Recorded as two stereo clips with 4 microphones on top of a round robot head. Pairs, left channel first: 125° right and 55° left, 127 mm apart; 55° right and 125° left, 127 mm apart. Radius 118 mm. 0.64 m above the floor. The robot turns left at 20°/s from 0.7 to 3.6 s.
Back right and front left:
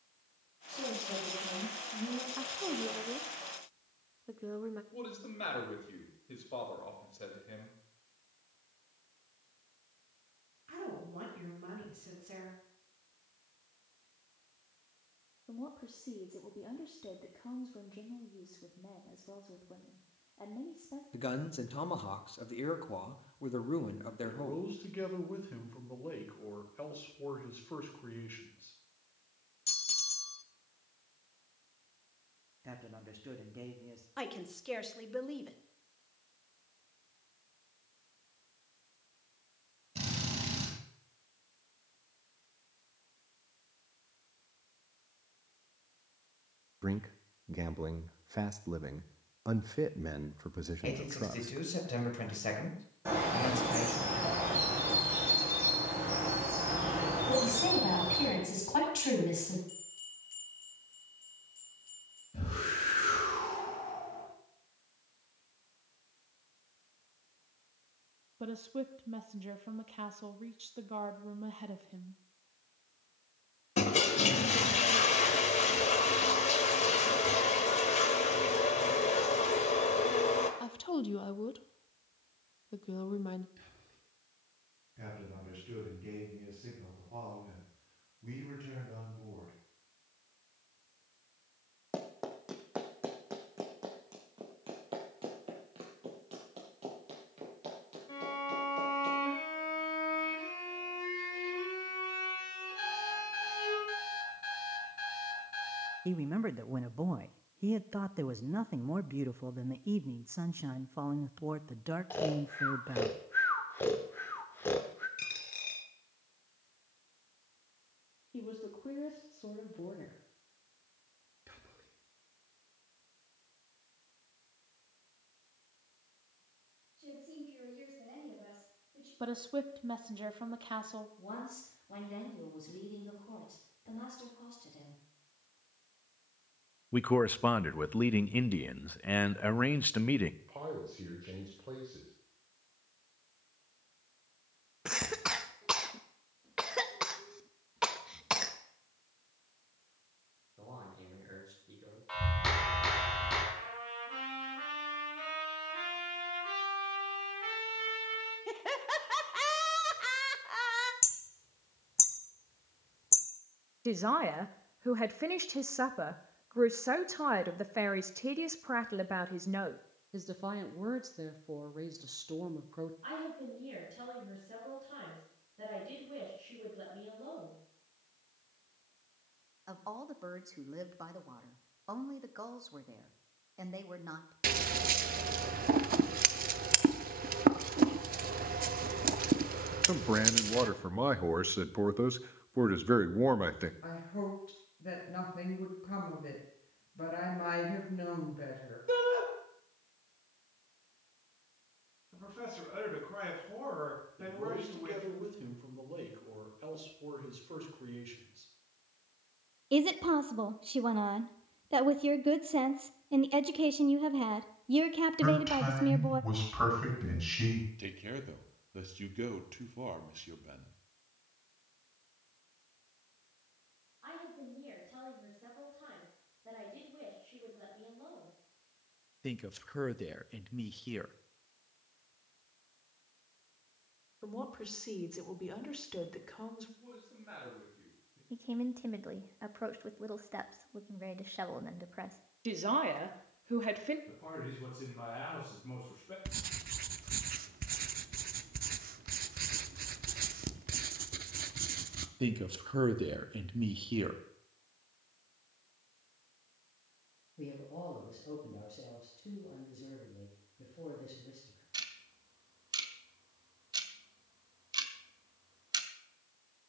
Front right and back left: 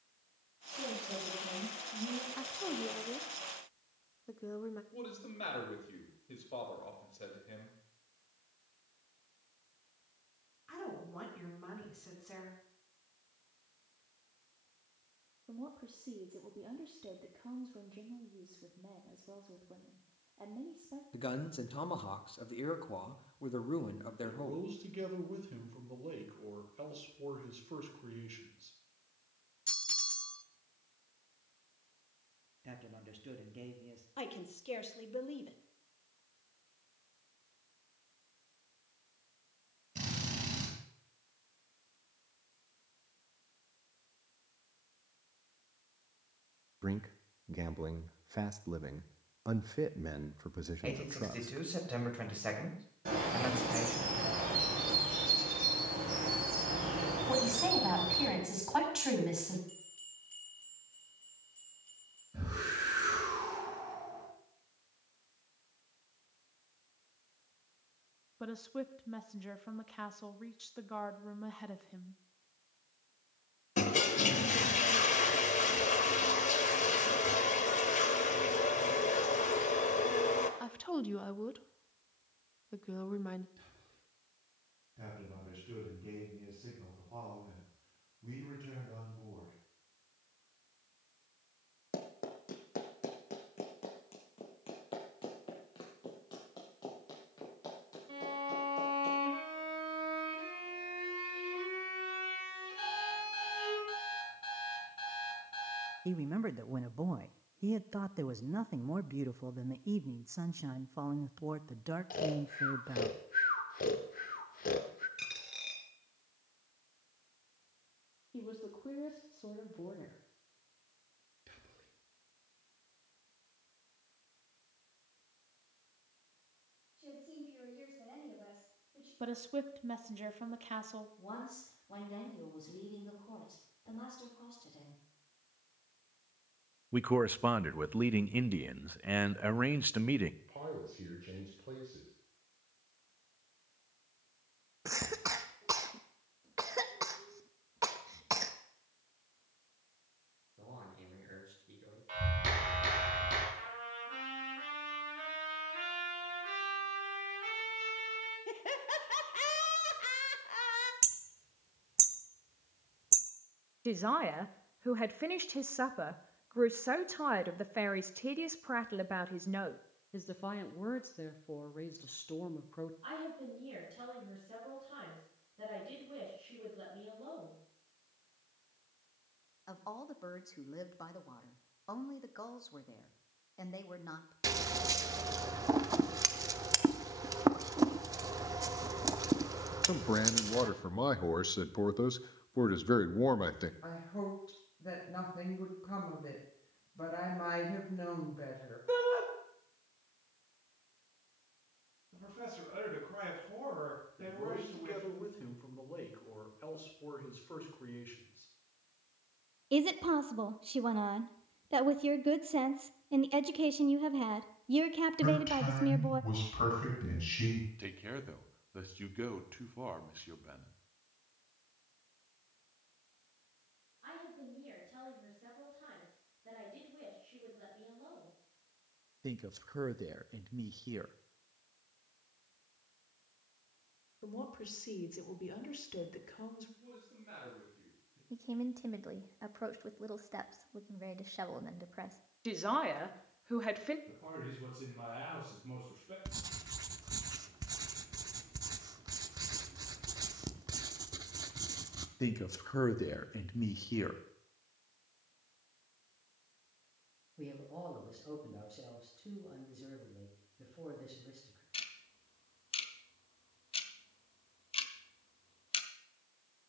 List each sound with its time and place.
0.7 s a woman speaking: 165° left, 9.5 m; by 2.3 s 135° left, 9.5 m
2.4 s a woman speaking: 20° left, 1.2 m; by 4.8 s 5° right, 1.2 m
4.9 s a man speaking: 90° right, 3.5 m
10.7 s a woman speaking: 35° left, 7.5 m
15.5 s a woman speaking: 175° left, 1.6 m
21.1 s a man speaking: 90° right, 1.3 m
24.2 s a man speaking: 160° left, 3 m
29.7 s a bell: 135° right, 0.8 m
32.6 s a man speaking: 120° left, 1.7 m
34.2 s a woman speaking: 40° right, 1.8 m
40.0 s a drill: 95° left, 4 m
46.8 s a man speaking: 90° left, 0.6 m
50.8 s a man speaking: 155° right, 3 m
53.0 s a bird: 125° left, 8.5 m
57.3 s a woman speaking: 150° right, 6 m
59.7 s a bell: 135° right, 4 m
62.3 s a whoosh: 170° right, 5.5 m
68.4 s a woman speaking: 35° left, 0.8 m
73.8 s a toilet flushing: 85° right, 1.0 m
80.6 s a woman speaking: 130° right, 0.8 m
83.6 s whispering: 75° left, 5.5 m
85.0 s a man speaking: 75° left, 6 m
91.9 s running footsteps: 45° right, 1.4 m; by 99.1 s 15° left, 5.5 m
98.1 s a violin: 175° left, 4 m
102.8 s an alarm clock: 105° right, 5.5 m
106.0 s a man speaking: 95° left, 0.5 m
112.1 s snoring: 50° right, 1.1 m
115.2 s a dropped coin: 150° right, 2 m
118.3 s a woman speaking: 100° right, 1.7 m
121.5 s whispering: 125° left, 3.5 m
127.0 s a woman speaking: 45° left, 5.5 m
129.2 s a woman speaking: 105° left, 1.3 m
131.2 s a woman speaking: 100° right, 4.5 m
136.9 s a man speaking: 175° left, 0.5 m
140.4 s a man speaking: 115° left, 2.5 m
144.8 s a cough: 130° left, 0.8 m
150.6 s a man speaking: 115° left, 9.5 m
152.1 s a clap: 150° left, 6 m
153.5 s a trumpet: 100° left, 9.5 m
158.5 s laughter: 35° right, 1.4 m
161.0 s hammering: 165° left, 0.7 m
163.8 s a man speaking: 85° left, 0.7 m
170.1 s a woman speaking: 10° left, 0.9 m
173.0 s a woman speaking: 85° left, 8.5 m
179.7 s a woman speaking: straight ahead, 1.3 m
184.4 s scissors: 60° left, 0.6 m
189.8 s a man speaking: 10° right, 0.7 m
193.8 s a woman speaking: 115° right, 3 m
198.9 s a shout: 55° left, 3.5 m
202.1 s a man speaking: 130° left, 7.5 m
204.2 s a man speaking: 20° left, 3.5 m
209.7 s a woman speaking: 90° left, 0.8 m
215.2 s a man speaking: 35° right, 5.5 m
217.8 s a man speaking: 50° left, 1.3 m
224.0 s a woman speaking: 115° left, 8 m
229.2 s a man speaking: 145° left, 0.6 m
234.2 s a woman speaking: 40° right, 1.9 m
236.8 s a man speaking: 130° left, 5 m
238.3 s a woman speaking: 100° left, 1.1 m
242.4 s a man speaking: 45° left, 1.4 m
244.1 s a man speaking: 170° left, 7 m
246.2 s writing: 65° left, 0.5 m
252.2 s a man speaking: 10° left, 1.1 m
257.4 s a man speaking: 160° right, 4.5 m
261.7 s ticking: 5° right, 0.9 m